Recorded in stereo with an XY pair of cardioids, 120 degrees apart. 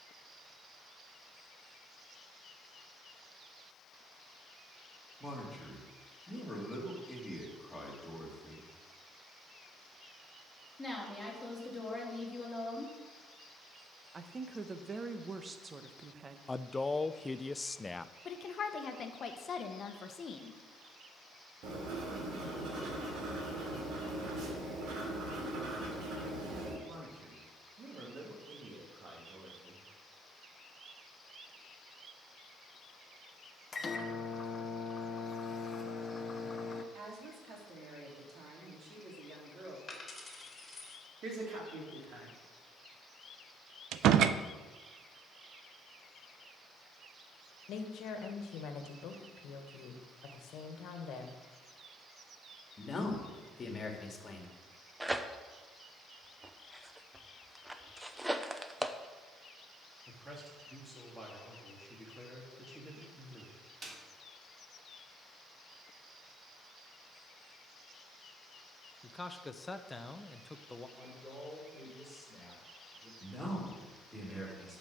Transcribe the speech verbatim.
Marjorie, you're a little idiot, cried Dorothy. Now, may I close the door and leave you alone? I think her the very worst sort of companion. A dull, hideous snap. But it can hardly have been quite sudden and unforeseen. Marjorie, you're a little idiot, cried Dorothy. As was customary at the time when she was a young girl. Here's a copy of the time. Nature and humanity both appeal to you at the same time then. No, the American exclaimed. Impressed to do so by her uncle, she declared that she didn't know. Lukashka sat down and took the... A dull, hideous snap. No, the American exclaimed.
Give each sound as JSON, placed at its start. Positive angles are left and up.
{"t": 5.2, "sound": "a man speaking", "azimuth_deg": 0, "distance_m": 3.0}
{"t": 10.8, "sound": "a woman speaking", "azimuth_deg": 0, "distance_m": 3.5}
{"t": 14.1, "sound": "a woman speaking", "azimuth_deg": -30, "distance_m": 1.0}
{"t": 16.5, "sound": "a man speaking", "azimuth_deg": 15, "distance_m": 0.5}
{"t": 18.2, "sound": "a woman speaking", "azimuth_deg": 45, "distance_m": 1.2}
{"t": 21.6, "sound": "writing", "azimuth_deg": -70, "distance_m": 3.0}
{"t": 26.9, "sound": "a man speaking", "azimuth_deg": -50, "distance_m": 2.5}
{"t": 33.7, "sound": "a microwave", "azimuth_deg": 25, "distance_m": 0.9}
{"t": 36.9, "sound": "a woman speaking", "azimuth_deg": -50, "distance_m": 3.0}
{"t": 39.9, "sound": "a dropped coin", "azimuth_deg": 20, "distance_m": 2.5}
{"t": 41.2, "sound": "a man speaking", "azimuth_deg": -55, "distance_m": 3.0}
{"t": 43.9, "sound": "a door slam", "azimuth_deg": -70, "distance_m": 0.6}
{"t": 47.7, "sound": "a woman speaking", "azimuth_deg": 65, "distance_m": 1.6}
{"t": 52.8, "sound": "a man speaking", "azimuth_deg": 30, "distance_m": 2.5}
{"t": 55.0, "sound": "tearing paper", "azimuth_deg": -10, "distance_m": 0.7}
{"t": 60.1, "sound": "a man speaking", "azimuth_deg": -15, "distance_m": 3.0}
{"t": 63.8, "sound": "a snare drum", "azimuth_deg": -35, "distance_m": 2.5}
{"t": 69.0, "sound": "a man speaking", "azimuth_deg": 15, "distance_m": 0.9}
{"t": 71.0, "sound": "a man speaking", "azimuth_deg": -10, "distance_m": 5.5}
{"t": 73.2, "sound": "a man speaking", "azimuth_deg": -10, "distance_m": 4.5}